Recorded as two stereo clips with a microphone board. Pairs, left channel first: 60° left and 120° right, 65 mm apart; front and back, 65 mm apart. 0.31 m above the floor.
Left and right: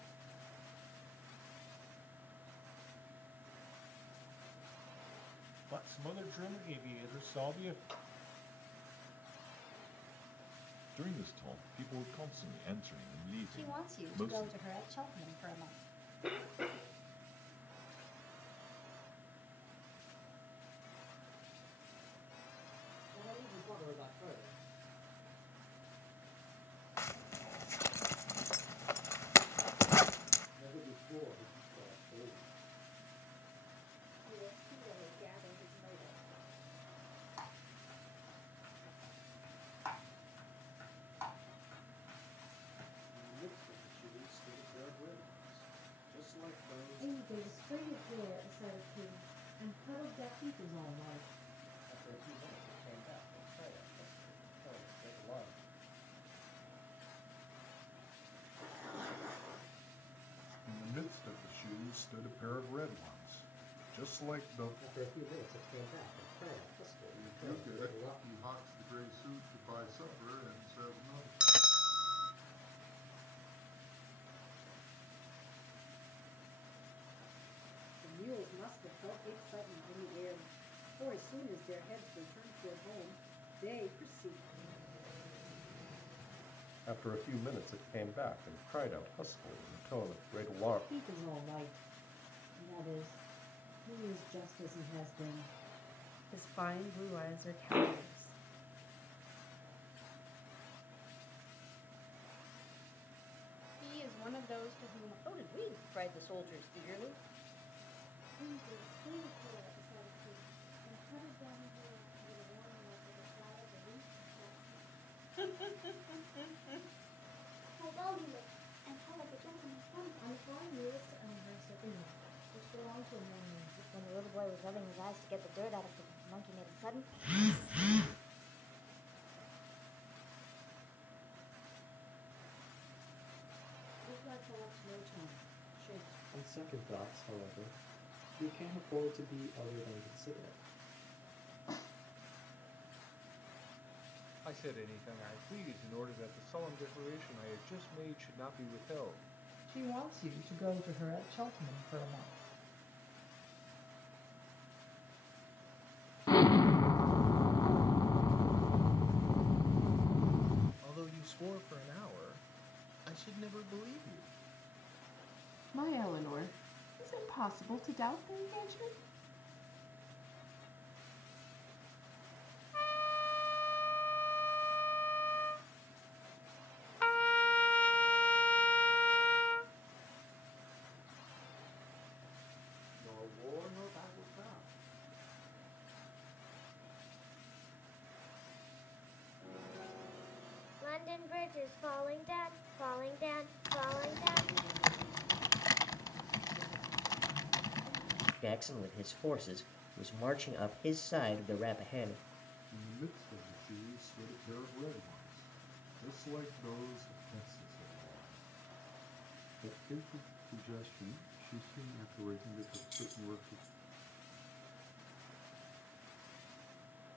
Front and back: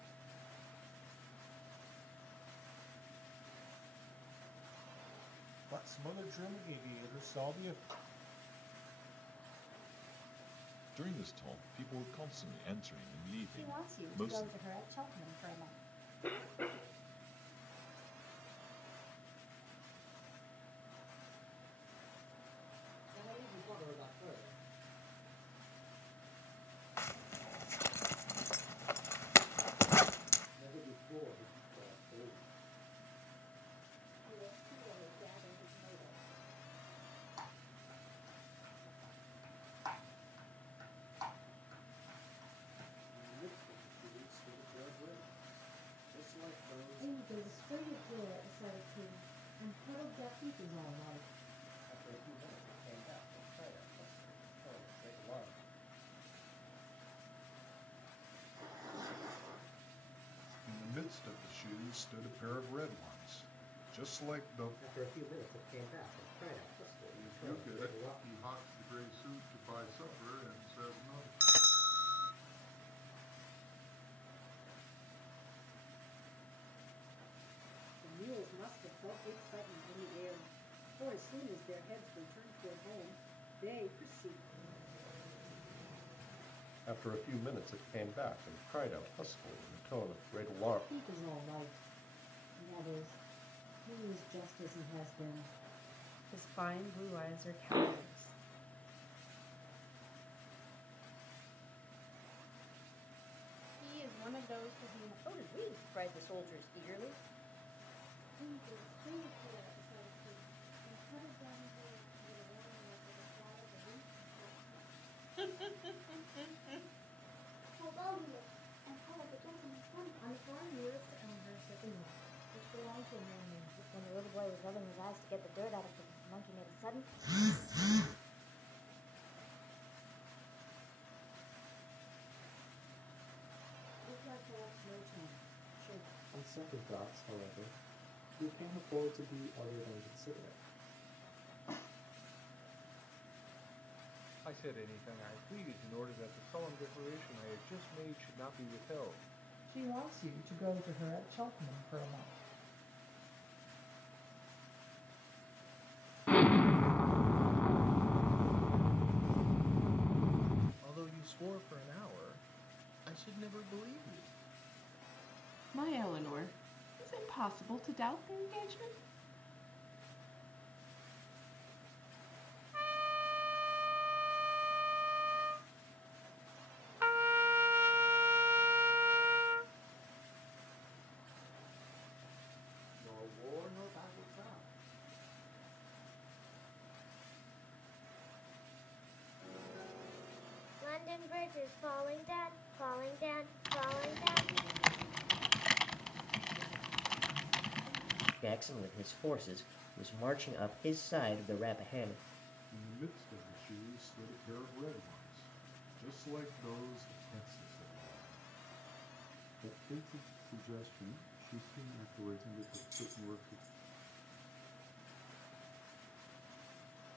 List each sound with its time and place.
5.7 s a man speaking: 170° right, 1.5 m
7.9 s a clap: 165° left, 8.5 m
11.0 s a man speaking: 90° right, 1.0 m
13.5 s a woman speaking: 140° left, 1.9 m
16.2 s a cough: 50° right, 1.8 m
23.1 s a man speaking: 175° right, 7.5 m
27.0 s a zipper: 35° left, 0.5 m
30.6 s a man speaking: 145° left, 7 m
34.3 s a woman speaking: 170° left, 6 m
37.4 s typing on a keyboard: straight behind, 7.5 m
43.1 s a man speaking: 145° left, 8 m
47.0 s a woman speaking: straight behind, 5.5 m
50.4 s a woman speaking: 135° left, 7 m
51.9 s a man speaking: 55° left, 2 m
58.3 s tearing paper: 170° left, 10 m
60.7 s a man speaking: 95° left, 1.8 m
64.8 s a man speaking: 65° left, 3.5 m
67.1 s a man speaking: 110° right, 3 m
71.4 s a bell: 175° left, 0.5 m
78.0 s a woman speaking: 125° left, 5 m
84.5 s a sliding door: 135° left, 4.5 m
86.9 s a man speaking: 50° left, 1.5 m
90.9 s a woman speaking: 170° right, 8 m
96.3 s a woman speaking: 50° left, 1.4 m
97.7 s a pop: 175° right, 2 m
103.8 s a woman speaking: 125° left, 1.5 m
105.2 s a woman speaking: 20° left, 1.2 m
108.4 s a woman speaking: 175° left, 5 m
115.4 s laughter: 100° left, 1.4 m
117.8 s a woman speaking: 150° left, 9.5 m
120.2 s a woman speaking: 65° left, 4 m
123.9 s a woman speaking: 15° right, 1.2 m
127.1 s a phone buzzing: 170° left, 1.5 m
134.1 s a woman speaking: 150° left, 6 m
136.3 s a man speaking: 160° left, 5.5 m
141.7 s a snare drum: 45° left, 1.2 m
144.4 s a man speaking: 10° right, 0.9 m
149.7 s a woman speaking: 175° right, 1.8 m
156.3 s an explosion: 70° left, 0.7 m
160.8 s a man speaking: 170° right, 0.9 m
165.7 s a woman speaking: 75° left, 1.8 m
172.7 s a trumpet: 115° left, 0.9 m
177.0 s a trumpet: 130° left, 0.7 m
183.0 s a man speaking: 175° left, 9 m
189.4 s a piano: 155° right, 4 m
190.8 s singing: 30° left, 1.0 m
193.7 s typing on a keyboard: 80° left, 0.6 m
198.4 s a man speaking: straight ahead, 1.1 m
202.7 s a man speaking: 90° left, 2.5 m
209.6 s a man speaking: straight behind, 3.5 m
212.6 s keys jangling: 150° left, 7 m